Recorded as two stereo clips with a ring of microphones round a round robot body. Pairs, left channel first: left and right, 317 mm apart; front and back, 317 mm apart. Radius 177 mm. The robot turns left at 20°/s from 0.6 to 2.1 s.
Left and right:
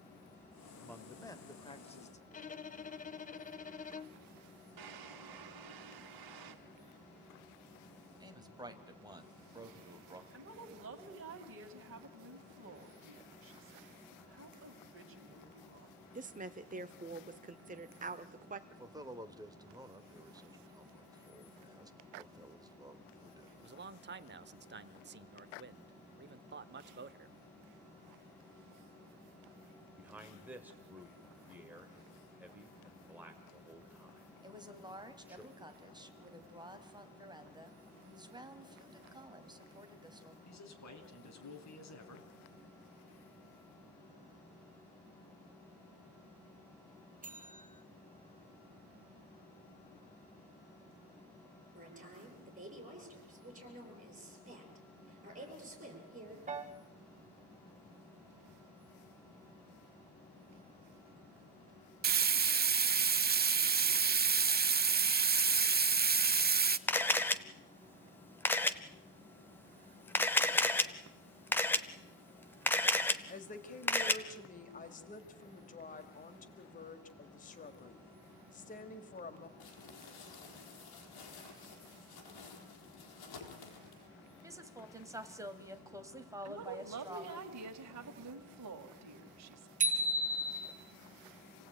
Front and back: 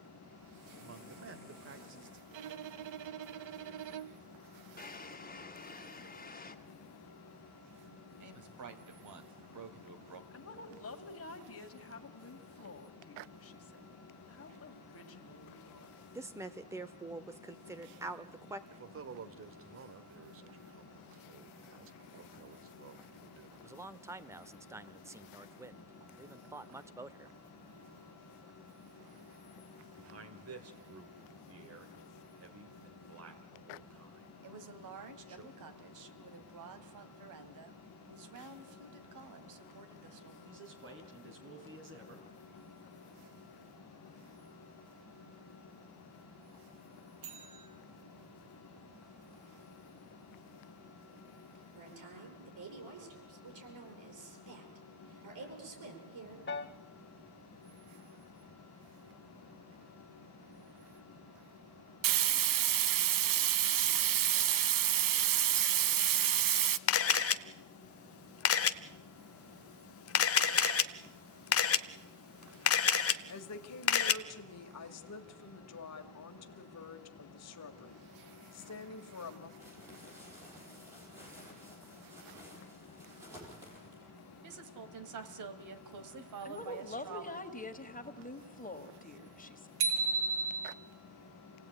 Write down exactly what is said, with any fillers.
among the men, the practices. Amos brightened at once, broke into a broken. What a lovely idea to have a blue floor, she said. How original. This method, therefore, was considered out of the question. For fellow loves Desdemona, there is such a It was a long time now since Diamond had seen North Wind. We haven't thought much about her. Behind this group, the air was heavy and black the whole time. It was a large double sure. cottage with a broad front veranda. Its round fluted columns supported this one. He's as white and as wolfy as ever. For a time, the baby oysters, which are known as spat, are able to swim here. As they came nearer to me, I slipped from the drive onto the verge of the shrubbery, standing for a moment. Missus Fulton saw Sylvia closely followed by a lovely idea to have a blue floor, dear, she said.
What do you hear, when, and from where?
0.8 s a man speaking: 175° left, 1.5 m; by 2.2 s 150° left, 1.5 m
2.3 s a violin: 155° left, 0.7 m
4.8 s a drawer: 60° right, 1.8 m
8.2 s a man speaking: 165° right, 2.5 m
10.3 s a woman speaking: 40° right, 2 m
16.1 s a woman speaking: 110° right, 0.8 m
18.7 s a man speaking: 165° right, 1.3 m
23.6 s a man speaking: 105° right, 1.0 m
30.0 s a man speaking: 175° right, 1.9 m
34.4 s a woman speaking: 165° right, 2.5 m
40.5 s a man speaking: 125° left, 4 m
47.2 s a bell: 155° right, 3.5 m
51.8 s a woman speaking: 155° right, 9.5 m
56.5 s a piano: 35° right, 1.5 m
62.0 s frying: 155° right, 0.7 m
66.9 s a camera shutter: 10° left, 0.8 m
73.3 s a woman speaking: 30° left, 1.7 m
79.6 s crumpling: 95° left, 4.5 m
84.4 s a woman speaking: 170° right, 2.5 m
86.4 s a woman speaking: 60° right, 1.9 m
89.8 s a bicycle bell: 155° right, 3 m